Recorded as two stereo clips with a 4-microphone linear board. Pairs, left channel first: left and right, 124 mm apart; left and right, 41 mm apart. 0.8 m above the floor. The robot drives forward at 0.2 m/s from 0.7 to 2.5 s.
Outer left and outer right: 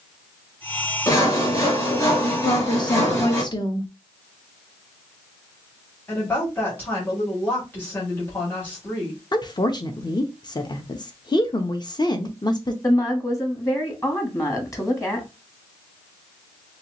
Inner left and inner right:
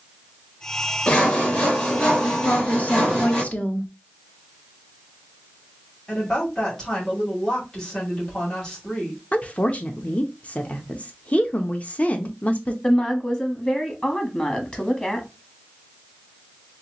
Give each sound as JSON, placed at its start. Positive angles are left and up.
{"t": 1.1, "sound": "sawing", "side_deg": 30, "distance_m": 1.3}
{"t": 2.4, "sound": "a woman speaking", "side_deg": 40, "distance_m": 0.8}
{"t": 6.1, "sound": "a woman speaking", "side_deg": 15, "distance_m": 1.8}
{"t": 9.3, "sound": "a woman speaking", "side_deg": 35, "distance_m": 0.6}
{"t": 12.8, "sound": "a woman speaking", "side_deg": 25, "distance_m": 1.1}